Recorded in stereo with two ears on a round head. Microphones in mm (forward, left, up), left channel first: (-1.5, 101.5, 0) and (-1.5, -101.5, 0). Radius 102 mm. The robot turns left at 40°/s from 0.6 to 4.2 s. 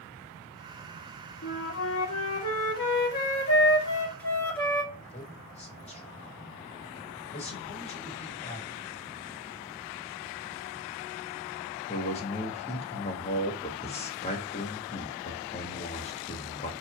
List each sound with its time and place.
1.4 s a flute: 120° left, 1.6 m; by 4.8 s 10° left, 1.6 m
4.9 s a man speaking: 30° left (ahead or behind), 2.5 m
11.9 s a man speaking: 30° left (ahead or behind), 1.7 m